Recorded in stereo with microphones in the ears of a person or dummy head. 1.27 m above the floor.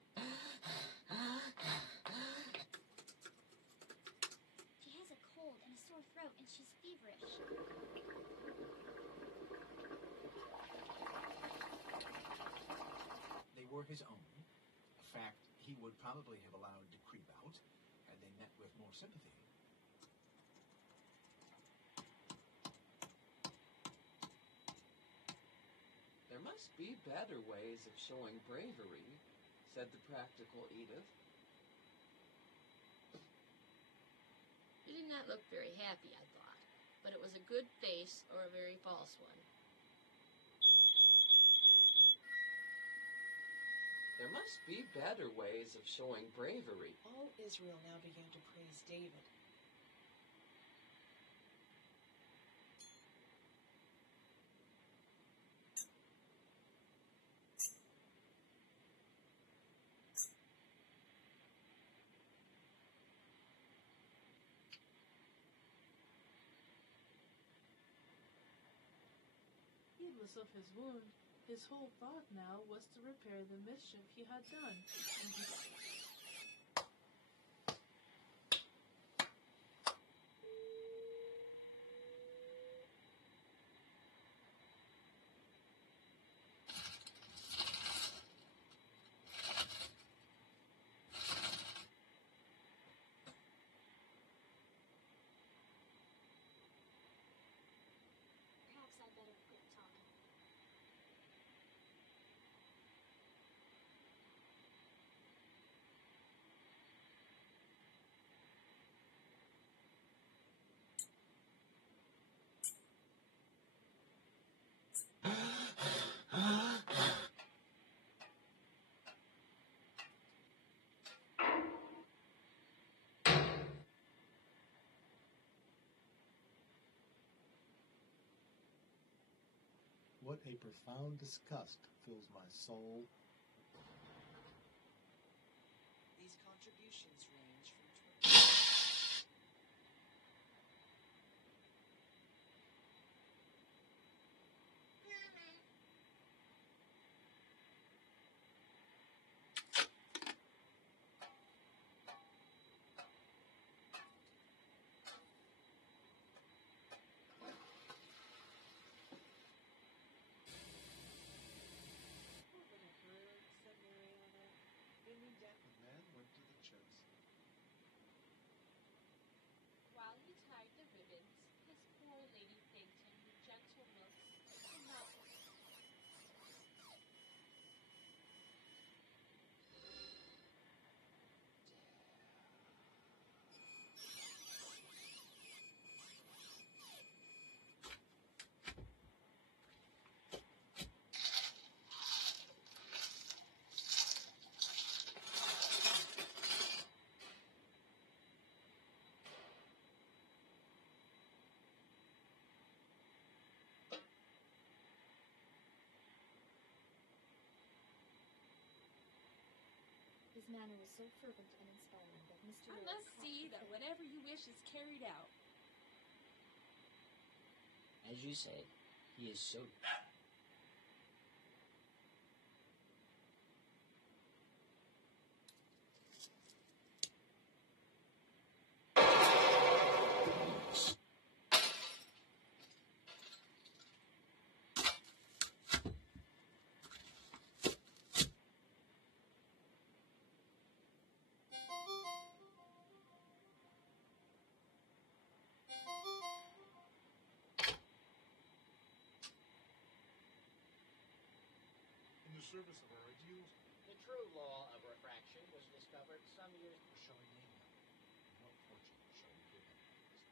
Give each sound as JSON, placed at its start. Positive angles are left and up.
{"t": 0.2, "sound": "breathing", "side_deg": -30, "distance_m": 0.6}
{"t": 2.7, "sound": "typing on a keyboard", "side_deg": -30, "distance_m": 1.1}
{"t": 4.8, "sound": "a woman speaking", "side_deg": 40, "distance_m": 0.7}
{"t": 7.2, "sound": "boiling", "side_deg": -5, "distance_m": 1.5}
{"t": 13.5, "sound": "a man speaking", "side_deg": -30, "distance_m": 1.7}
{"t": 20.0, "sound": "typing on a keyboard", "side_deg": 45, "distance_m": 0.6}
{"t": 26.3, "sound": "a woman speaking", "side_deg": 35, "distance_m": 0.6}
{"t": 33.1, "sound": "a snare drum", "side_deg": -15, "distance_m": 1.3}
{"t": 34.9, "sound": "a woman speaking", "side_deg": -60, "distance_m": 0.6}
{"t": 40.6, "sound": "a fire alarm", "side_deg": 10, "distance_m": 1.8}
{"t": 42.2, "sound": "a flute", "side_deg": -10, "distance_m": 1.5}
{"t": 44.2, "sound": "a woman speaking", "side_deg": 30, "distance_m": 0.9}
{"t": 47.0, "sound": "a woman speaking", "side_deg": -40, "distance_m": 1.5}
{"t": 52.8, "sound": "a chime", "side_deg": 10, "distance_m": 1.8}
{"t": 55.8, "sound": "hammering", "side_deg": 5, "distance_m": 1.7}
{"t": 64.7, "sound": "a finger snap", "side_deg": -50, "distance_m": 2.0}
{"t": 70.0, "sound": "a woman speaking", "side_deg": 45, "distance_m": 0.7}
{"t": 74.4, "sound": "a squeak", "side_deg": -45, "distance_m": 1.3}
{"t": 76.8, "sound": "a clap", "side_deg": 15, "distance_m": 0.5}
{"t": 80.4, "sound": "an alarm", "side_deg": -45, "distance_m": 1.3}
{"t": 86.7, "sound": "crumpling", "side_deg": 10, "distance_m": 1.1}
{"t": 92.9, "sound": "a drawer", "side_deg": 20, "distance_m": 0.7}
{"t": 98.7, "sound": "a woman speaking", "side_deg": -70, "distance_m": 0.8}
{"t": 111.0, "sound": "hammering", "side_deg": 40, "distance_m": 0.5}
{"t": 115.2, "sound": "breathing", "side_deg": -35, "distance_m": 0.5}
{"t": 117.4, "sound": "tapping", "side_deg": 5, "distance_m": 2.0}
{"t": 121.4, "sound": "a clunk", "side_deg": 40, "distance_m": 0.7}
{"t": 123.2, "sound": "a door slam", "side_deg": 40, "distance_m": 0.5}
{"t": 130.2, "sound": "a man speaking", "side_deg": 15, "distance_m": 0.6}
{"t": 133.7, "sound": "a sliding door", "side_deg": -15, "distance_m": 0.9}
{"t": 136.2, "sound": "a woman speaking", "side_deg": 40, "distance_m": 0.8}
{"t": 138.2, "sound": "breaking glass", "side_deg": -5, "distance_m": 1.2}
{"t": 145.0, "sound": "a child speaking", "side_deg": -40, "distance_m": 1.4}
{"t": 149.6, "sound": "tape being pulled", "side_deg": 45, "distance_m": 0.5}
{"t": 151.2, "sound": "tapping", "side_deg": -20, "distance_m": 1.4}
{"t": 157.3, "sound": "a toilet flushing", "side_deg": -10, "distance_m": 0.7}
{"t": 160.5, "sound": "a hiss", "side_deg": 30, "distance_m": 1.2}
{"t": 162.5, "sound": "a woman speaking", "side_deg": -40, "distance_m": 1.2}
{"t": 165.6, "sound": "a man speaking", "side_deg": 5, "distance_m": 0.9}
{"t": 169.9, "sound": "a woman speaking", "side_deg": 30, "distance_m": 1.2}
{"t": 174.1, "sound": "a squeak", "side_deg": -20, "distance_m": 2.0}
{"t": 179.6, "sound": "a whoosh", "side_deg": -40, "distance_m": 0.6}
{"t": 181.7, "sound": "whispering", "side_deg": -5, "distance_m": 1.8}
{"t": 183.5, "sound": "a squeak", "side_deg": -40, "distance_m": 1.9}
{"t": 187.8, "sound": "tearing paper", "side_deg": 0, "distance_m": 1.4}
{"t": 191.1, "sound": "chewing", "side_deg": -80, "distance_m": 1.0}
{"t": 195.2, "sound": "dishes clattering", "side_deg": -10, "distance_m": 0.6}
{"t": 197.2, "sound": "a gunshot", "side_deg": -40, "distance_m": 1.3}
{"t": 203.9, "sound": "a snare drum", "side_deg": 15, "distance_m": 1.2}
{"t": 210.3, "sound": "a woman speaking", "side_deg": -35, "distance_m": 0.9}
{"t": 212.7, "sound": "a woman speaking", "side_deg": 25, "distance_m": 0.5}
{"t": 218.0, "sound": "a man speaking", "side_deg": -20, "distance_m": 0.6}
{"t": 219.8, "sound": "a dog barking", "side_deg": -55, "distance_m": 1.1}
{"t": 225.5, "sound": "scissors", "side_deg": -15, "distance_m": 0.6}
{"t": 229.0, "sound": "a drill", "side_deg": -55, "distance_m": 1.2}
{"t": 231.5, "sound": "breaking glass", "side_deg": 0, "distance_m": 1.1}
{"t": 234.8, "sound": "tearing paper", "side_deg": -20, "distance_m": 0.6}
{"t": 241.5, "sound": "a ringtone", "side_deg": -55, "distance_m": 1.5}
{"t": 247.6, "sound": "a door slam", "side_deg": 0, "distance_m": 1.7}
{"t": 249.2, "sound": "a camera shutter", "side_deg": -50, "distance_m": 1.5}
{"t": 252.2, "sound": "a man speaking", "side_deg": -40, "distance_m": 1.4}
{"t": 253.9, "sound": "a man speaking", "side_deg": 10, "distance_m": 1.1}
{"t": 256.9, "sound": "a man speaking", "side_deg": 0, "distance_m": 1.8}